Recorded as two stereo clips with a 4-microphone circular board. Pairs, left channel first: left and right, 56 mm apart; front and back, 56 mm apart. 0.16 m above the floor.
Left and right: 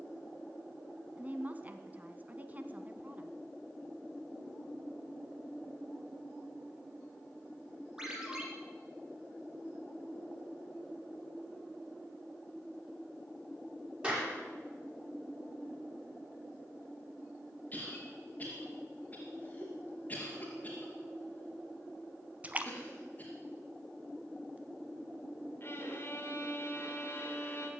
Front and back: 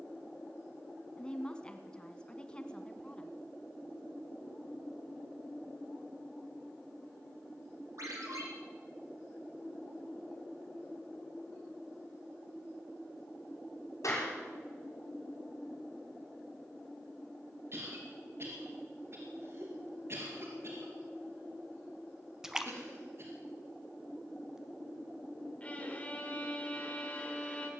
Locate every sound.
1.2 s a woman speaking: 55° right, 1.3 m
8.0 s a ringtone: 170° right, 3 m
14.0 s a clap: 20° right, 6 m
17.7 s a cough: 145° left, 3.5 m
22.4 s a splash: 110° right, 1.2 m
25.6 s a violin: 55° left, 2.5 m